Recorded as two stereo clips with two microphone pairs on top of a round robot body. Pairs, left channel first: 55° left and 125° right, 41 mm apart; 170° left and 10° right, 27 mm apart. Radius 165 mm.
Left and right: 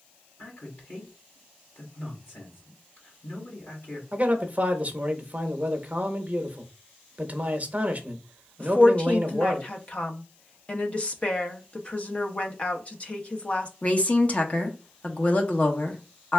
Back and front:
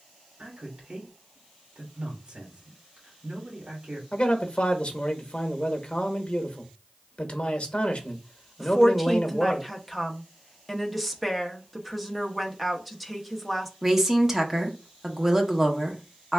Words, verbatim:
I could take the nonsense. Nobody out here... I got up at five this morning to find the weather calm and beautiful. But to my astonishment, an opening lane of water... The fourteenth night had come, and in despair, the prisoner went out to take his last... Racine Tucker, Aguila Glover,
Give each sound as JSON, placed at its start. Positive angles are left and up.
{"t": 0.4, "sound": "a man speaking", "azimuth_deg": 35, "distance_m": 2.5}
{"t": 4.1, "sound": "a man speaking", "azimuth_deg": -155, "distance_m": 0.9}
{"t": 8.6, "sound": "a woman speaking", "azimuth_deg": 60, "distance_m": 0.9}
{"t": 13.8, "sound": "a woman speaking", "azimuth_deg": 40, "distance_m": 1.1}